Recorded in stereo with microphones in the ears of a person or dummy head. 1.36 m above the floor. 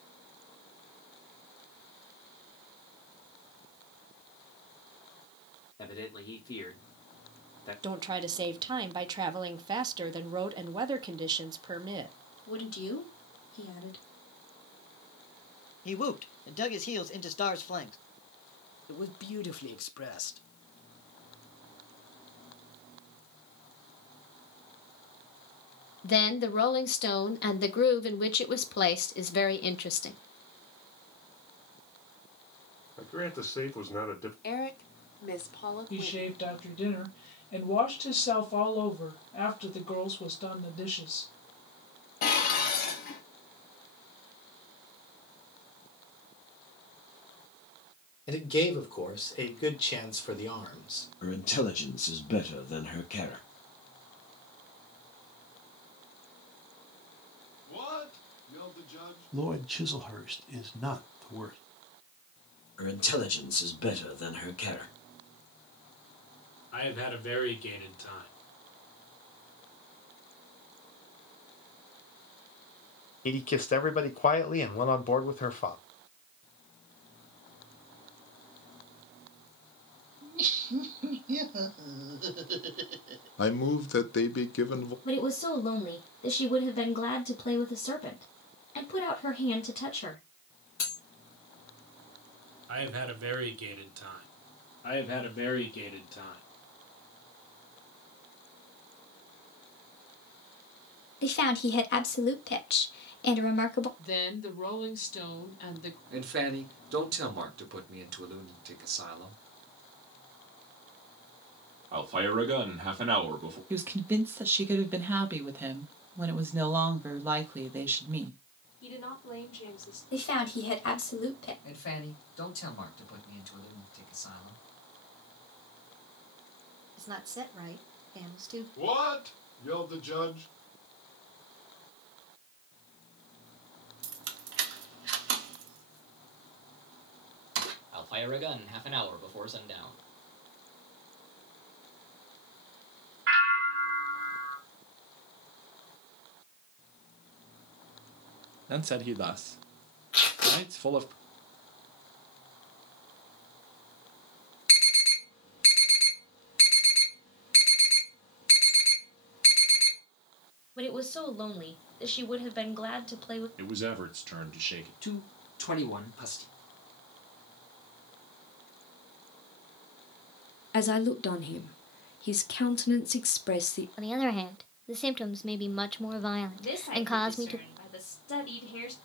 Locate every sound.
5.8 s a man speaking: 30° left (ahead or behind), 1.1 m
7.8 s a woman speaking: 25° right (ahead or behind), 0.5 m
12.5 s a woman speaking: 85° left, 1.5 m
15.8 s a man speaking: 50° left (ahead or behind), 0.7 m
18.9 s a man speaking: 80° left, 0.6 m
26.0 s a woman speaking: 65° left (ahead or behind), 0.7 m
33.0 s a man speaking: 25° left (ahead or behind), 1.1 m
34.4 s a woman speaking: 40° left (ahead or behind), 0.7 m
35.9 s a woman speaking: 45° left (ahead or behind), 1.4 m
42.2 s dishes clattering: 60° left (ahead or behind), 0.8 m
48.3 s a man speaking: 35° left (ahead or behind), 1.2 m
51.2 s a man speaking: 45° left (ahead or behind), 0.7 m
57.7 s a man speaking: 85° left, 1.6 m
59.3 s a man speaking: centre (ahead or behind), 0.7 m
62.8 s a man speaking: 75° left (ahead or behind), 1.9 m
66.7 s a man speaking: 60° left (ahead or behind), 2.5 m
73.2 s a man speaking: 35° left (ahead or behind), 0.7 m
80.2 s laughter: 40° right (ahead or behind), 1.3 m
83.4 s a man speaking: 70° left (ahead or behind), 0.7 m
85.0 s a woman speaking: 50° left (ahead or behind), 1.4 m
90.8 s cutlery clinking: 60° left (ahead or behind), 2 m
92.7 s a man speaking: 80° right, 1.1 m
94.8 s a man speaking: 55° left (ahead or behind), 0.9 m
101.2 s a woman speaking: 60° left (ahead or behind), 1.1 m
104.0 s a woman speaking: 55° left (ahead or behind), 1.7 m
106.1 s a man speaking: 60° right (ahead or behind), 0.9 m
111.9 s a man speaking: 35° right (ahead or behind), 1.2 m
113.7 s a woman speaking: 10° right (ahead or behind), 0.8 m
118.8 s a woman speaking: 85° left, 2.5 m
120.1 s a woman speaking: 60° left (ahead or behind), 1.3 m
121.6 s a man speaking: 80° left, 2.5 m
127.0 s a woman speaking: 20° right (ahead or behind), 1.2 m
128.8 s a man speaking: 80° left, 1.8 m
134.0 s keys jangling: 60° right (ahead or behind), 0.8 m
137.9 s a man speaking: 35° right (ahead or behind), 1.4 m
143.3 s a bell: 60° right (ahead or behind), 1.2 m
148.7 s a man speaking: 50° right (ahead or behind), 0.6 m
150.1 s tape being pulled: 65° left (ahead or behind), 1.7 m
154.7 s an alarm: 65° left (ahead or behind), 2 m
160.8 s a woman speaking: 10° left (ahead or behind), 1.2 m
163.6 s a man speaking: 55° right (ahead or behind), 0.7 m
165.0 s a man speaking: 65° left (ahead or behind), 2.0 m
170.7 s a woman speaking: 45° left (ahead or behind), 0.5 m
174.0 s a woman speaking: 5° left (ahead or behind), 0.5 m
176.6 s a woman speaking: 80° left, 1.9 m